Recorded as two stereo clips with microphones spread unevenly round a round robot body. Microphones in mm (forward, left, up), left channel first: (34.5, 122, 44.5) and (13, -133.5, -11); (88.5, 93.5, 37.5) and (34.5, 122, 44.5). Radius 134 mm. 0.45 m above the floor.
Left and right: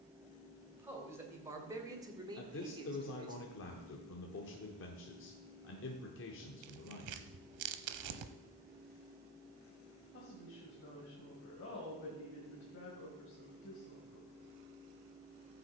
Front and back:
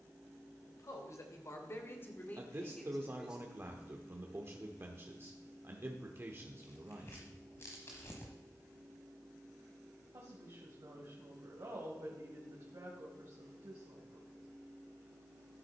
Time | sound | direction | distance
0.7 | a man speaking | 20° right | 2.5 m
2.4 | a man speaking | 120° left | 1.2 m
6.6 | tearing paper | 100° right | 0.8 m
10.1 | a woman speaking | 135° left | 2.5 m